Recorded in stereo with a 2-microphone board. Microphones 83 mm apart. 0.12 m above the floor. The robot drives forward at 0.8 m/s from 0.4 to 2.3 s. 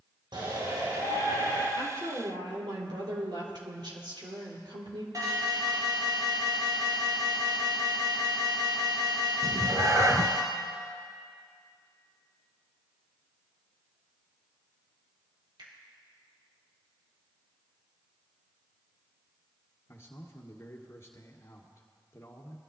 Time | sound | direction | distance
0.3 | a shout | 75° right (ahead or behind) | 5.5 m
1.8 | a woman speaking | 65° right (ahead or behind) | 3.5 m
5.1 | an alarm | 45° right (ahead or behind) | 3.5 m
9.4 | a cat meowing | 40° right (ahead or behind) | 0.8 m
15.6 | a finger snap | 65° right (ahead or behind) | 3.5 m
19.9 | a man speaking | 30° left (ahead or behind) | 1.7 m